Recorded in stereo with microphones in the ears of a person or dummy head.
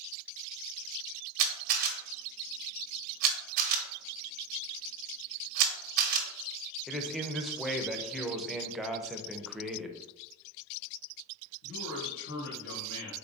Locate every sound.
1.4 s a camera shutter: 50° right (ahead or behind), 0.9 m
6.9 s a man speaking: 5° right (ahead or behind), 0.5 m
11.6 s a man speaking: 75° left (ahead or behind), 1.3 m